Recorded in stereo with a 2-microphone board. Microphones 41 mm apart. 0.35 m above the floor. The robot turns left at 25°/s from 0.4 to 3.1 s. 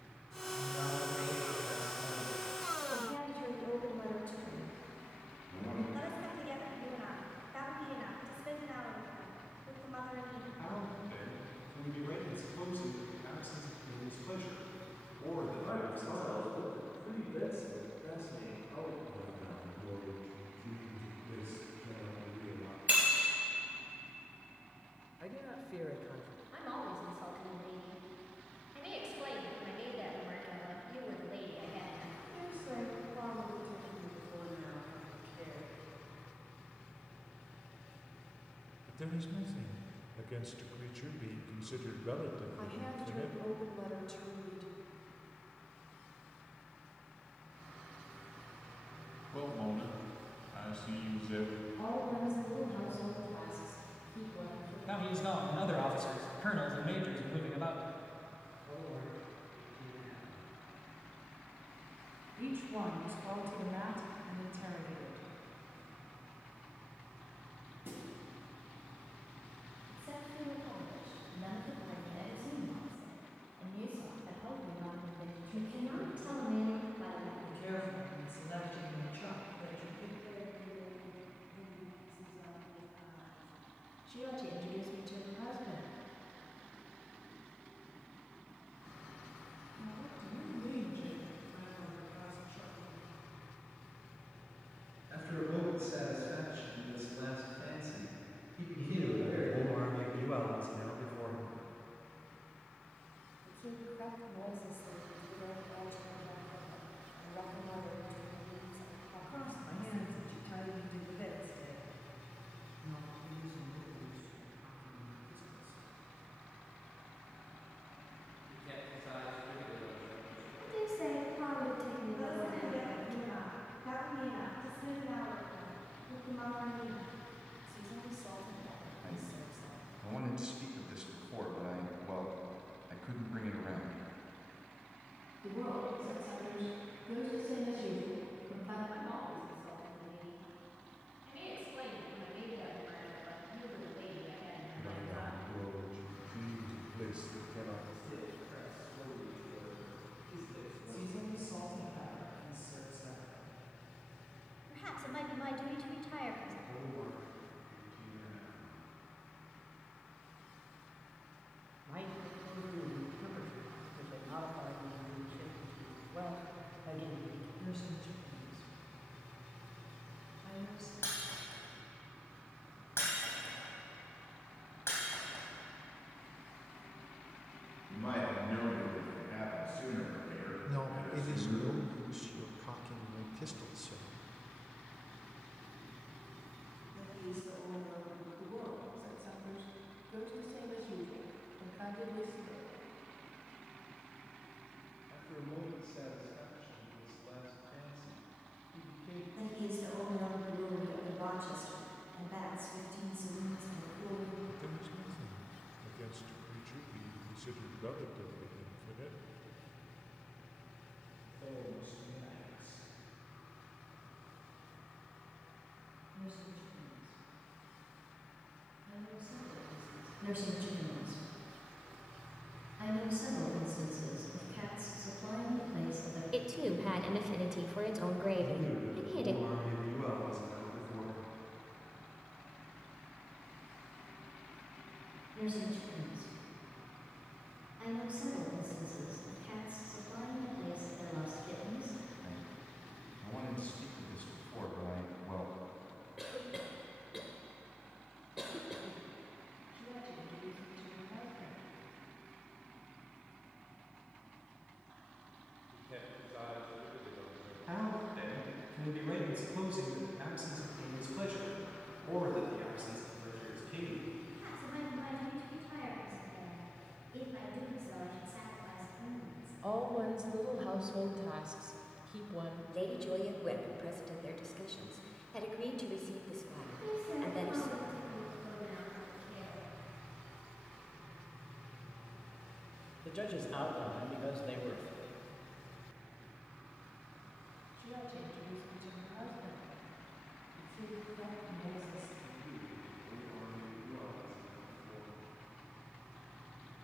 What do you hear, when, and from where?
0.5 s a man speaking: 35° right, 3 m; by 2.4 s 80° right, 3 m
2.9 s a woman speaking: 35° left (ahead or behind), 1.2 m
4.4 s a man speaking: 70° left (ahead or behind), 4 m
5.9 s a woman speaking: 20° right (ahead or behind), 1.9 m
10.6 s a man speaking: 50° left (ahead or behind), 3 m
15.4 s a man speaking: 75° left (ahead or behind), 3.5 m
19.1 s a man speaking: 65° right (ahead or behind), 4.5 m
22.9 s breaking glass: 40° right (ahead or behind), 2.5 m
25.2 s a man speaking: 10° right (ahead or behind), 0.8 m
26.5 s a woman speaking: 20° right (ahead or behind), 1.7 m
32.2 s a woman speaking: 45° right (ahead or behind), 2 m
38.9 s a man speaking: 5° right (ahead or behind), 1.0 m
42.6 s a woman speaking: 15° left (ahead or behind), 1.3 m
49.3 s a man speaking: 25° left (ahead or behind), 1.8 m
51.8 s a woman speaking: 70° left (ahead or behind), 3.5 m
54.9 s a man speaking: 20° left (ahead or behind), 1.7 m
58.6 s a man speaking: 60° right (ahead or behind), 2.5 m
62.4 s a woman speaking: 65° right (ahead or behind), 1.8 m
67.8 s a snare drum: 65° right (ahead or behind), 2.5 m
69.9 s a woman speaking: 50° right (ahead or behind), 1.4 m
75.5 s a woman speaking: 30° right (ahead or behind), 1.9 m
77.4 s a woman speaking: 50° left (ahead or behind), 3.5 m
80.2 s a woman speaking: 65° left (ahead or behind), 4 m
84.1 s a woman speaking: 5° left (ahead or behind), 3 m
89.8 s a woman speaking: 70° left (ahead or behind), 3.5 m
95.1 s a man speaking: 75° right (ahead or behind), 4.5 m
98.8 s a man speaking: 35° left (ahead or behind), 1.7 m
103.5 s a woman speaking: 55° left (ahead or behind), 1.9 m
109.2 s a woman speaking: 45° left (ahead or behind), 1.3 m
112.8 s a man speaking: 50° right (ahead or behind), 2.5 m
118.5 s a man speaking: 25° left (ahead or behind), 3.5 m
120.6 s a woman speaking: 10° right (ahead or behind), 3 m
122.2 s a woman speaking: 20° left (ahead or behind), 3 m
127.7 s a woman speaking: 5° right (ahead or behind), 1.4 m
129.0 s a man speaking: 20° right (ahead or behind), 1.6 m
135.4 s a woman speaking: 65° right (ahead or behind), 3.5 m
138.9 s a woman speaking: 40° right (ahead or behind), 3 m
144.8 s a man speaking: 30° right (ahead or behind), 1.5 m
147.9 s a man speaking: 20° right (ahead or behind), 3 m
150.9 s a woman speaking: 55° left (ahead or behind), 4 m
154.7 s a woman speaking: 15° left (ahead or behind), 1.4 m
156.6 s a man speaking: 30° right (ahead or behind), 4.5 m
161.9 s a man speaking: 45° right (ahead or behind), 1.4 m
167.6 s a woman speaking: 10° left (ahead or behind), 3 m
171.0 s breaking glass: 75° left (ahead or behind), 3 m
177.9 s a man speaking: 35° left (ahead or behind), 4.5 m
180.7 s a man speaking: 10° right (ahead or behind), 0.9 m
186.9 s a woman speaking: 60° right (ahead or behind), 4 m
188.4 s a woman speaking: 60° right (ahead or behind), 2.5 m
195.1 s a man speaking: 25° left (ahead or behind), 1.2 m
199.4 s a woman speaking: 65° right (ahead or behind), 3 m
204.5 s a man speaking: 5° left (ahead or behind), 0.9 m
211.2 s a man speaking: 50° left (ahead or behind), 1.5 m
216.1 s a woman speaking: 35° right (ahead or behind), 3.5 m
220.2 s a woman speaking: 45° right (ahead or behind), 3.5 m
226.3 s a woman speaking: 15° right (ahead or behind), 0.8 m
228.4 s a man speaking: 10° left (ahead or behind), 3 m
235.3 s a woman speaking: 35° right (ahead or behind), 3 m
242.2 s a man speaking: 35° left (ahead or behind), 2 m
246.2 s a cough: 10° right (ahead or behind), 0.9 m
249.7 s a woman speaking: 35° right (ahead or behind), 2.5 m
255.7 s a man speaking: 35° right (ahead or behind), 1.2 m
257.7 s a man speaking: 35° right (ahead or behind), 3 m
264.3 s a woman speaking: 65° right (ahead or behind), 4.5 m
269.6 s a woman speaking: 20° right (ahead or behind), 1.0 m
272.7 s a woman speaking: 15° left (ahead or behind), 1.2 m
276.7 s a woman speaking: 35° right (ahead or behind), 3.5 m
283.1 s a man speaking: 20° left (ahead or behind), 1.2 m
287.8 s a woman speaking: 60° right (ahead or behind), 1.7 m
290.6 s a woman speaking: 55° left (ahead or behind), 4 m
292.2 s a man speaking: 70° right (ahead or behind), 3.5 m